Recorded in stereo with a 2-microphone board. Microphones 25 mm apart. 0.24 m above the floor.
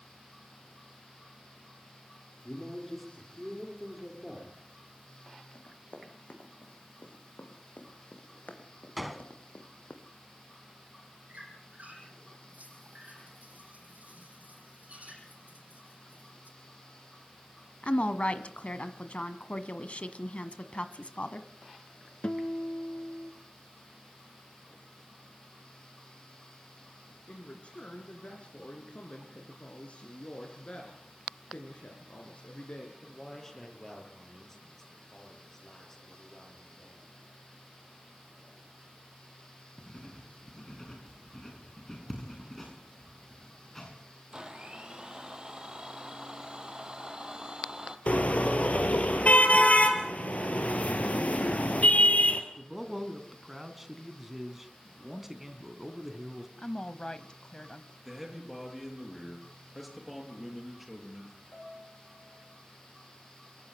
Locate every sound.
2.4 s a man speaking: centre (ahead or behind), 6 m
5.5 s running footsteps: 90° left, 6 m; by 10.0 s 75° left (ahead or behind), 3 m
9.0 s a gunshot: centre (ahead or behind), 1.2 m
11.3 s a squeak: 75° right (ahead or behind), 7.5 m
17.8 s a woman speaking: 55° left (ahead or behind), 1.5 m
22.2 s a guitar: 40° left (ahead or behind), 1.0 m
27.3 s a man speaking: 55° left (ahead or behind), 3 m
33.0 s a man speaking: 15° left (ahead or behind), 6 m
39.8 s writing: 15° left (ahead or behind), 8.5 m
44.3 s a blender: 30° right (ahead or behind), 2 m
48.1 s a car horn: 65° left (ahead or behind), 2 m
52.6 s a man speaking: 10° right (ahead or behind), 2.5 m
56.6 s a woman speaking: 30° left (ahead or behind), 1.1 m
58.0 s a man speaking: centre (ahead or behind), 5.5 m
61.5 s a piano: 50° left (ahead or behind), 7.5 m